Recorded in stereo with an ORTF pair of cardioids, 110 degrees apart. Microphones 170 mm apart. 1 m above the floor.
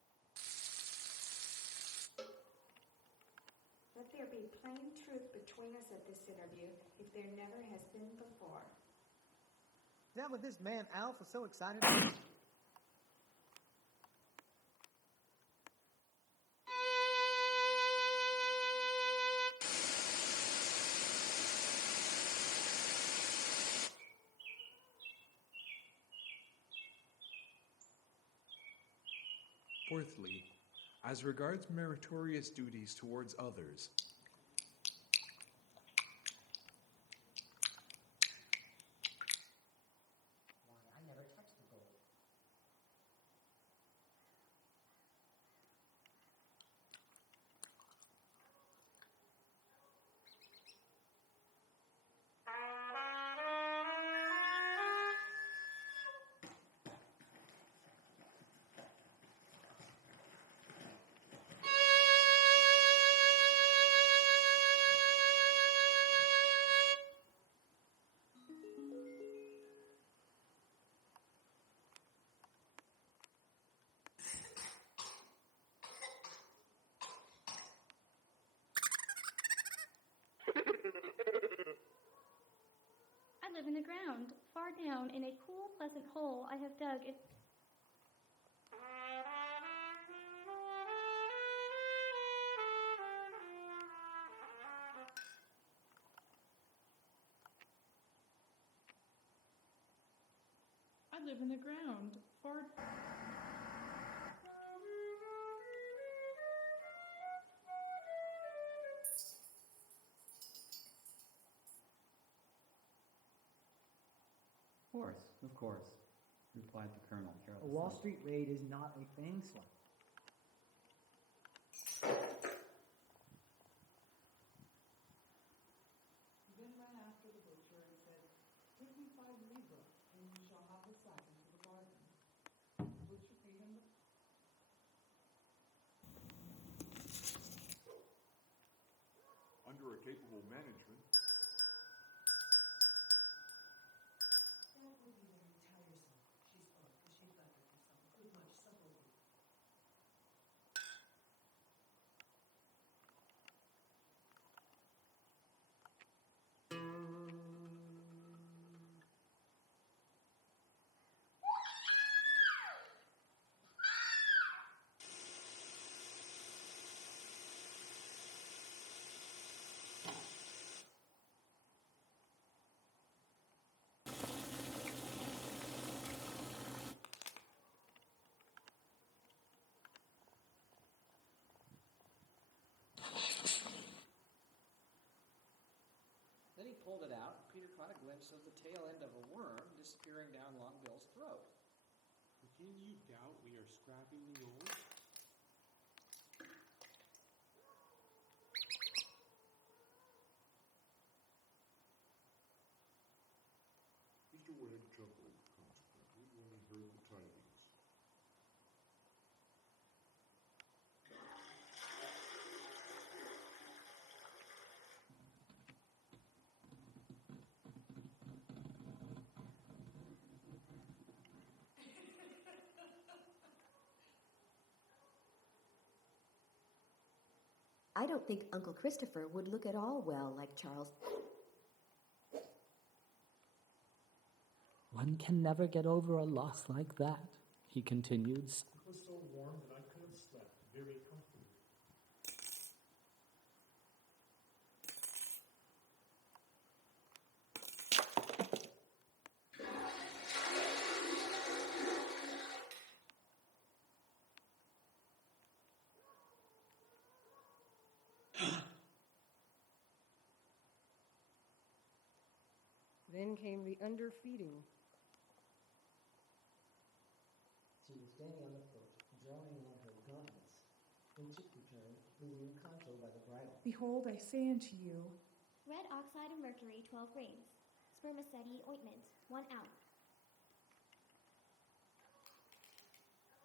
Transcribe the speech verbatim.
Let there be plain truth between us at this interview, if there never has been before. Is that what this man Alf was so excited about? Fourthly, as regards meritorious duties towards others, I never touched the gold. I live in the ground, far down in a cool, pleasant hole I have dug. It I live in the ground, far... Of course, of course, replied the colonel carelessly. A Wall Street raid is not a thing, sir. He then ran after the butcher and said, "Give me five livres, and you shall have the sack into the bargain." The butcher paid him the... Under a capable management, that would be very tiresome, she spoke, as she flattered herself. Good much subtlety. Then he pulled it out, and Peter caught a glimpse of the tail end of a worm disappearing down Long Bill's throat. Begin you doubt we are scrapping the old? Mister Webb chuckled consequently when he heard the tidings. I don't think Uncle Christopher would look at all well like Charles. One can never get over a loss like that, he continued. It was so warm that I could have slept very comfortably. Then came the underfeeding. She was standing on the foot, drawing on her gauntlets, when Chick returned, leading Concho by the bridle. Behold, I say unto you, red oxide of mercury, twelve grains. Spermaceti ointment, one ounce.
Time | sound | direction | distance
0.4 | frying | 65° right | 0.7 m
2.2 | a cowbell | straight ahead | 1.6 m
4.0 | a woman speaking | 55° left | 3.5 m
10.2 | a man speaking | 20° right | 0.9 m
11.8 | an explosion | 10° left | 0.7 m
16.7 | a violin | 5° left | 1.0 m
19.6 | a hiss | 65° left | 0.8 m
24.0 | a bird | 60° right | 3 m
29.9 | a man speaking | 70° left | 0.7 m
34.0 | a splash | 40° left | 0.6 m
40.6 | a man speaking | 30° left | 4.5 m
46.6 | chewing | 25° left | 0.6 m
50.2 | a squeak | 50° left | 1.6 m
52.5 | a trumpet | 15° left | 5 m
54.1 | a flute | 65° left | 4.5 m
56.4 | crumpling | 55° left | 5 m
61.6 | a violin | 70° right | 0.6 m
68.3 | a ringtone | 40° left | 1.6 m
74.2 | a cough | 65° left | 6 m
78.8 | laughter | 30° right | 0.5 m
83.4 | a woman speaking | 10° left | 1.4 m
87.2 | tearing paper | 70° left | 6.5 m
88.7 | a trumpet | 40° right | 1.4 m
95.2 | a clink | 55° left | 1.0 m
101.1 | a woman speaking | 40° left | 1.2 m
102.8 | a bird | 60° left | 1.5 m
104.4 | a flute | 65° left | 4.5 m
109.0 | a clink | 60° right | 0.7 m
114.9 | a man speaking | 50° right | 1.8 m
117.6 | a man speaking | 50° right | 1.0 m
121.7 | breaking glass | 60° left | 5 m
126.5 | a woman speaking | 35° left | 4.5 m
132.8 | a cupboard door | 10° left | 0.5 m
136.0 | writing | 35° left | 0.9 m
137.8 | a whoosh | 45° right | 2 m
139.6 | a man speaking | 15° left | 1.9 m
141.1 | a bell | 30° left | 1.1 m
144.7 | a woman speaking | 70° left | 6 m
150.8 | a clink | 35° right | 0.9 m
156.7 | a guitar | straight ahead | 1.5 m
161.4 | a baby crying | 30° left | 4.5 m
165.0 | a hiss | 45° left | 1.4 m
169.8 | a microwave | 30° right | 1.7 m
174.1 | boiling | straight ahead | 1.0 m
177.0 | a pop | 40° left | 1.1 m
183.0 | a sneeze | 30° left | 0.8 m
186.6 | a man speaking | 35° right | 2.0 m
192.4 | a man speaking | 40° right | 1.7 m
194.3 | a crack | 5° right | 3.5 m
198.5 | a squeak | 55° right | 0.6 m
204.3 | a man speaking | 20° right | 3.5 m
211.1 | a toilet flushing | 50° left | 2.5 m
215.1 | cutlery clinking | 35° right | 0.8 m
221.8 | a giggle | 70° left | 6.5 m
227.9 | a woman speaking | 20° left | 1.0 m
231.0 | a whoosh | 60° left | 6 m
232.3 | a whoosh | 60° right | 0.8 m
234.9 | a man speaking | 30° right | 0.5 m
238.7 | a man speaking | 50° left | 3.5 m
242.2 | cutlery clinking | 15° right | 0.8 m
247.9 | breaking glass | 40° right | 0.6 m
249.5 | a toilet flushing | 70° left | 6 m
252.7 | a finger snap | 65° right | 2.5 m
258.3 | a gasp | 40° right | 1.1 m
263.1 | a woman speaking | 55° left | 0.5 m
267.8 | a man speaking | 15° left | 4 m
273.6 | a woman speaking | 60° right | 1.3 m
275.7 | a woman speaking | 45° left | 1.5 m
282.2 | crushing | 55° left | 4 m